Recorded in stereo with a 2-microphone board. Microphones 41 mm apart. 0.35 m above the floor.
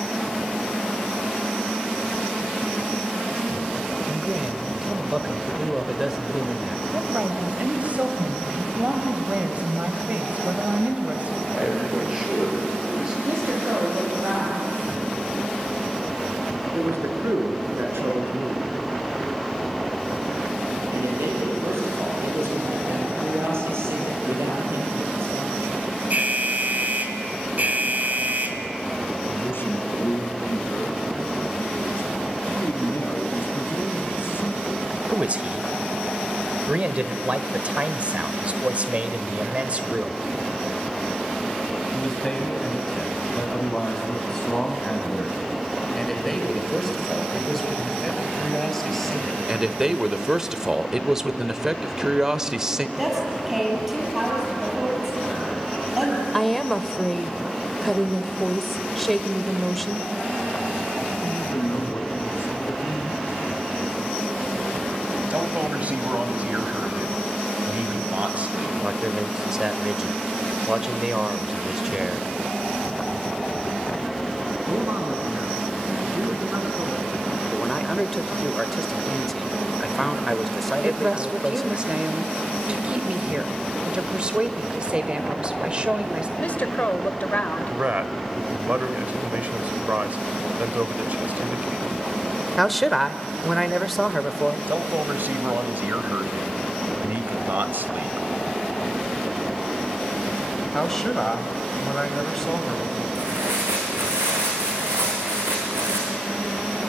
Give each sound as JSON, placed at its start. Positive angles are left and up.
{"t": 4.1, "sound": "a man speaking", "side_deg": -15, "distance_m": 1.6}
{"t": 6.9, "sound": "a woman speaking", "side_deg": -40, "distance_m": 1.8}
{"t": 11.5, "sound": "a man speaking", "side_deg": -15, "distance_m": 7.5}
{"t": 13.2, "sound": "a woman speaking", "side_deg": -65, "distance_m": 9.5}
{"t": 16.7, "sound": "a man speaking", "side_deg": -75, "distance_m": 5.0}
{"t": 20.9, "sound": "a man speaking", "side_deg": -85, "distance_m": 8.5}
{"t": 26.1, "sound": "an alarm", "side_deg": -45, "distance_m": 2.0}
{"t": 29.3, "sound": "a man speaking", "side_deg": 65, "distance_m": 3.5}
{"t": 35.1, "sound": "a man speaking", "side_deg": -35, "distance_m": 1.2}
{"t": 41.9, "sound": "a man speaking", "side_deg": 15, "distance_m": 2.0}
{"t": 46.0, "sound": "a man speaking", "side_deg": 5, "distance_m": 6.0}
{"t": 49.5, "sound": "a man speaking", "side_deg": -15, "distance_m": 0.9}
{"t": 53.0, "sound": "a woman speaking", "side_deg": -10, "distance_m": 8.5}
{"t": 56.3, "sound": "a woman speaking", "side_deg": 5, "distance_m": 1.2}
{"t": 61.2, "sound": "a man speaking", "side_deg": 70, "distance_m": 3.5}
{"t": 65.3, "sound": "a man speaking", "side_deg": -35, "distance_m": 2.5}
{"t": 68.8, "sound": "a man speaking", "side_deg": -15, "distance_m": 1.0}
{"t": 74.7, "sound": "a man speaking", "side_deg": -55, "distance_m": 3.0}
{"t": 77.5, "sound": "a man speaking", "side_deg": 5, "distance_m": 1.1}
{"t": 80.8, "sound": "a woman speaking", "side_deg": -25, "distance_m": 1.4}
{"t": 86.4, "sound": "a woman speaking", "side_deg": 40, "distance_m": 1.1}
{"t": 87.7, "sound": "a man speaking", "side_deg": -40, "distance_m": 1.2}
{"t": 92.6, "sound": "a man speaking", "side_deg": 0, "distance_m": 0.8}
{"t": 94.7, "sound": "a man speaking", "side_deg": -55, "distance_m": 1.3}
{"t": 100.7, "sound": "a man speaking", "side_deg": 10, "distance_m": 2.5}
{"t": 103.2, "sound": "tearing paper", "side_deg": -85, "distance_m": 8.0}